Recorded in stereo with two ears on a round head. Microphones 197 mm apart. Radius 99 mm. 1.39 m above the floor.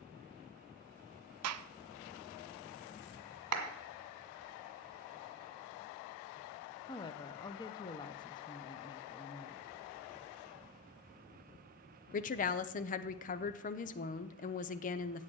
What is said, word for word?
However, I'll give you a license from my uncle anyway. Richard Allison had recovered from his wound and was again in the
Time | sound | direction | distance
1.4 | a gunshot | 80° right | 0.5 m
3.5 | a clap | 90° right | 1.6 m
6.9 | a woman speaking | 20° left (ahead or behind) | 0.6 m
12.1 | a woman speaking | 40° left (ahead or behind) | 0.6 m